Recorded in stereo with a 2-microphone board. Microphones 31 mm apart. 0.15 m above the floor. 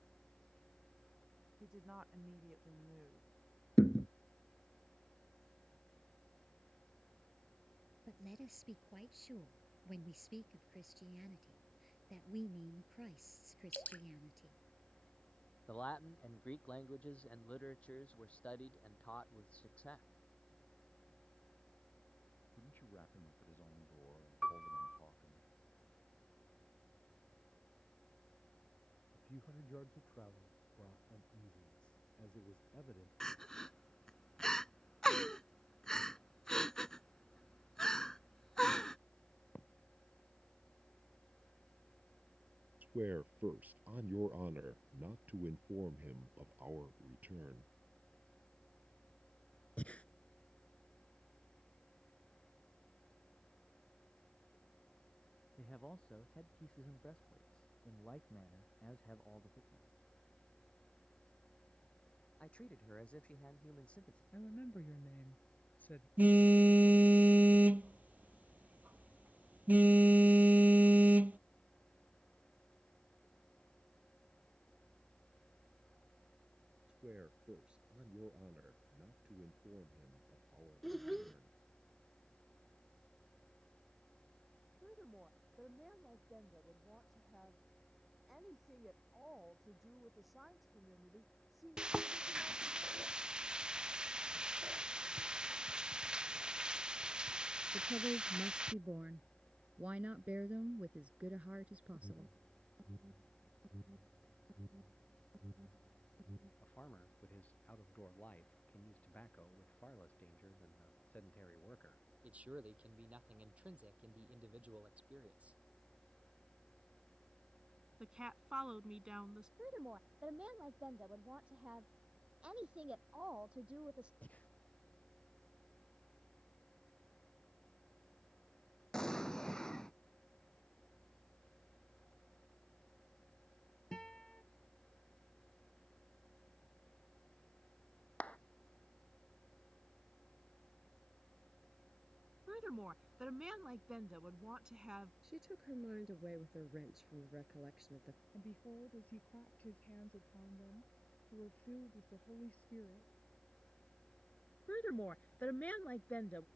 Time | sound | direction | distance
1.6 | a woman speaking | 25° right (ahead or behind) | ?
3.8 | a thud | 35° left (ahead or behind) | ?
8.1 | a woman speaking | centre (ahead or behind) | ?
13.7 | dripping | 55° left (ahead or behind) | ?
15.7 | a man speaking | 45° left (ahead or behind) | ?
22.5 | a man speaking | 85° left | ?
24.4 | a piano | 10° right (ahead or behind) | ?
29.1 | a man speaking | 40° left (ahead or behind) | ?
33.2 | crying | 20° left (ahead or behind) | ?
39.5 | a thud | 60° left (ahead or behind) | ?
42.8 | a man speaking | 65° right (ahead or behind) | ?
49.8 | breathing | 45° left (ahead or behind) | ?
55.6 | a man speaking | 30° left (ahead or behind) | ?
62.4 | a man speaking | 40° left (ahead or behind) | ?
64.3 | a woman speaking | 60° left (ahead or behind) | ?
66.2 | a phone buzzing | 60° right (ahead or behind) | ?
76.9 | a man speaking | 35° right (ahead or behind) | ?
80.8 | a child speaking | 5° left (ahead or behind) | ?
84.8 | a woman speaking | 5° right (ahead or behind) | ?
91.8 | frying | 30° right (ahead or behind) | ?
97.7 | a woman speaking | 45° right (ahead or behind) | ?
101.9 | an alarm | 45° right (ahead or behind) | ?
106.6 | a man speaking | 55° left (ahead or behind) | ?
112.2 | a man speaking | 45° right (ahead or behind) | ?
118.0 | a woman speaking | 25° right (ahead or behind) | ?
119.6 | a woman speaking | 40° right (ahead or behind) | ?
124.2 | breathing | 50° left (ahead or behind) | ?
128.9 | an explosion | 20° left (ahead or behind) | ?
133.9 | a guitar | 25° left (ahead or behind) | ?
138.2 | a clap | 45° left (ahead or behind) | ?
142.5 | a woman speaking | 25° right (ahead or behind) | ?
145.2 | a woman speaking | 10° right (ahead or behind) | ?
148.3 | a woman speaking | 55° left (ahead or behind) | ?
154.7 | a woman speaking | 50° left (ahead or behind) | ?